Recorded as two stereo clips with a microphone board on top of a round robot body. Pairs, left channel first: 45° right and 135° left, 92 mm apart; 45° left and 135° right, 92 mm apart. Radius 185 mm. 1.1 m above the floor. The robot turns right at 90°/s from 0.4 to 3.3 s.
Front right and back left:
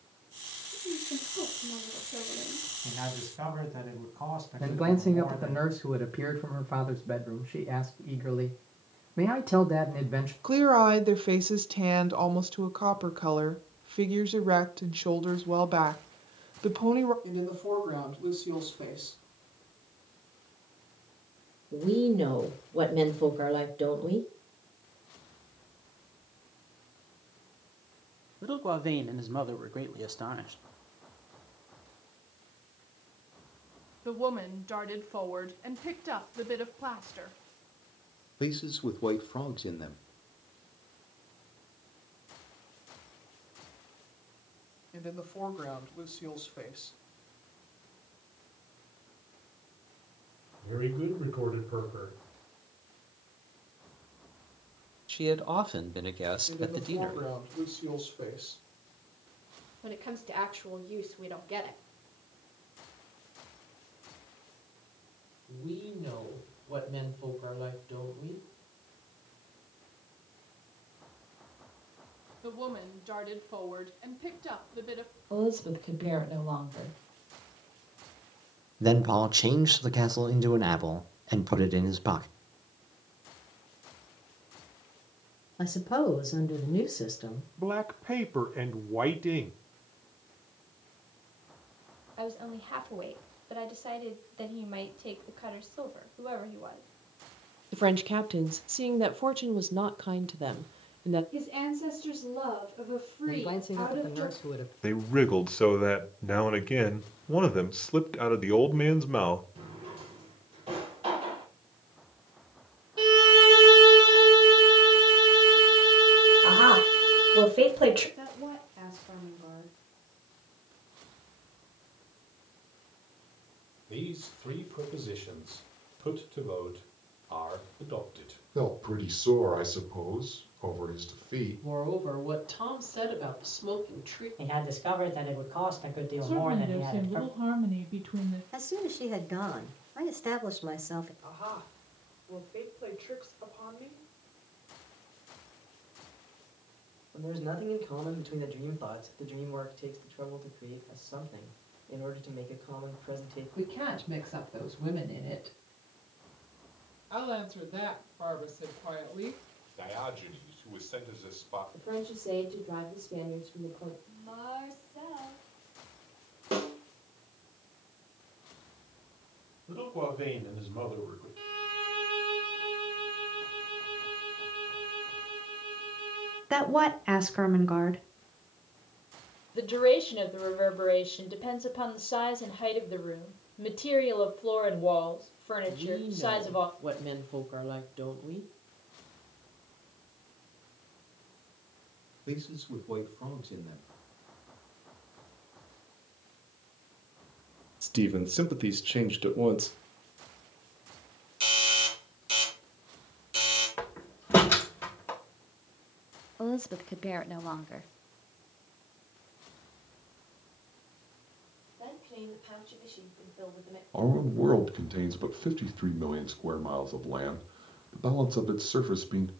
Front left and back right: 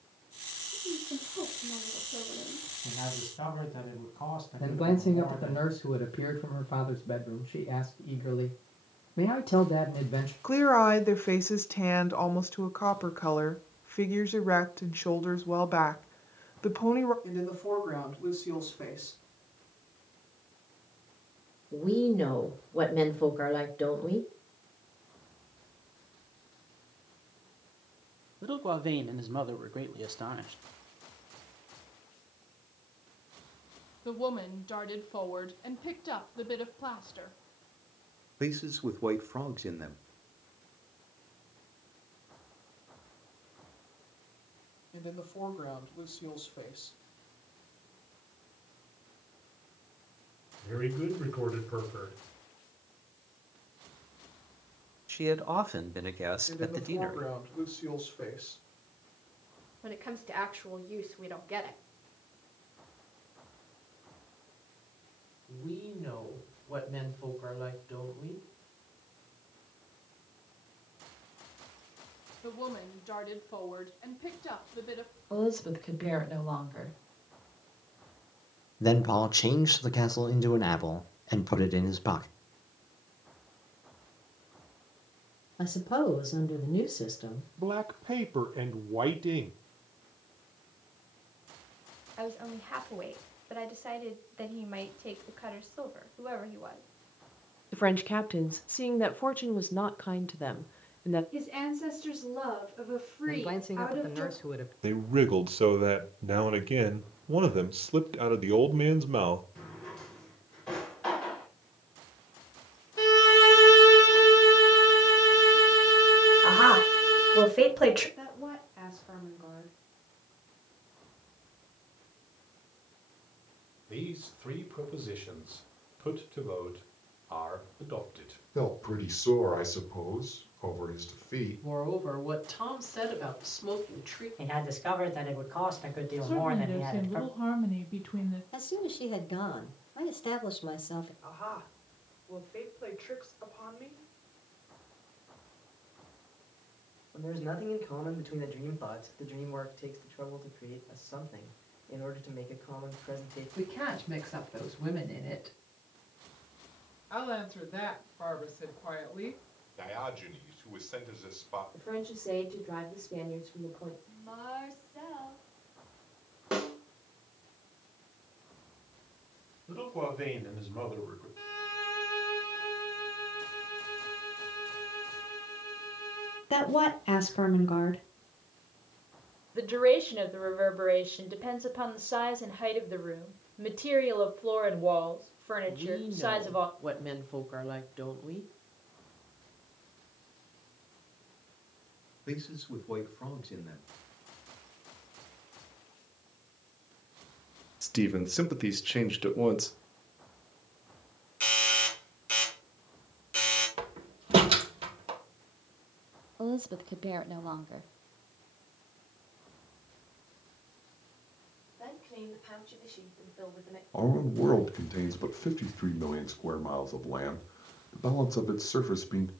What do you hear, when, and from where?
0.7 s a woman speaking: 110° right, 2.5 m; by 2.7 s 65° left, 2.5 m
2.8 s a man speaking: 40° left, 1.8 m; by 5.6 s 80° left, 1.8 m
4.6 s a man speaking: 65° left, 0.7 m
10.4 s a woman speaking: 110° left, 0.6 m
17.2 s a woman speaking: 115° left, 3.5 m
21.7 s a woman speaking: 120° left, 1.8 m
28.4 s a man speaking: 175° right, 0.7 m
34.0 s a woman speaking: 75° left, 1.2 m
38.4 s a man speaking: 75° right, 0.8 m
44.9 s a woman speaking: 35° left, 1.5 m
50.6 s a man speaking: 125° left, 5.5 m
55.1 s a man speaking: 160° left, 0.7 m
56.5 s a woman speaking: 120° left, 5 m
59.8 s a woman speaking: 155° left, 1.6 m
65.5 s a woman speaking: 120° left, 4 m
72.4 s a woman speaking: 95° left, 1.6 m
75.3 s a woman speaking: 130° left, 2 m
78.8 s a man speaking: 90° left, 0.7 m
85.6 s a woman speaking: straight ahead, 0.9 m
87.6 s a man speaking: 160° right, 0.8 m
92.2 s a woman speaking: 155° left, 1.8 m
97.7 s a woman speaking: 120° left, 0.6 m
101.3 s a woman speaking: 140° left, 4.5 m
103.3 s a man speaking: 30° right, 0.8 m
104.8 s a man speaking: 125° right, 0.7 m
109.5 s a drawer: 125° left, 3.5 m
113.0 s a violin: 100° left, 2 m
116.4 s a woman speaking: 140° left, 3 m
118.2 s a woman speaking: 145° left, 1.4 m
123.9 s a man speaking: 150° left, 1.9 m
128.6 s a man speaking: 100° left, 2.0 m
131.6 s a woman speaking: 140° left, 4.5 m
134.4 s a man speaking: 140° left, 3.5 m
136.2 s a woman speaking: 125° left, 0.8 m
138.5 s a woman speaking: 70° left, 1.4 m
141.2 s a woman speaking: 125° left, 4 m
147.1 s a man speaking: 110° left, 2.5 m
153.6 s a woman speaking: 140° left, 4.5 m
157.1 s a woman speaking: 120° left, 1.7 m
159.8 s a man speaking: 145° left, 1.9 m
161.7 s a woman speaking: 125° left, 4 m
164.1 s a woman speaking: 125° left, 5.5 m
166.5 s a snare drum: 145° left, 1.8 m
169.7 s a man speaking: 145° left, 5 m
171.4 s a violin: 105° left, 1.3 m
176.5 s a woman speaking: 55° left, 0.7 m
179.6 s a woman speaking: 75° right, 0.9 m
185.7 s a woman speaking: 145° left, 1.1 m
192.3 s a man speaking: 125° left, 2 m
197.8 s a man speaking: 135° left, 1.0 m
201.4 s a doorbell: 120° left, 5 m
203.8 s a door slam: 115° right, 0.5 m
206.4 s a woman speaking: 125° right, 0.7 m
211.8 s a woman speaking: 120° left, 4 m
213.9 s a man speaking: 100° left, 1.2 m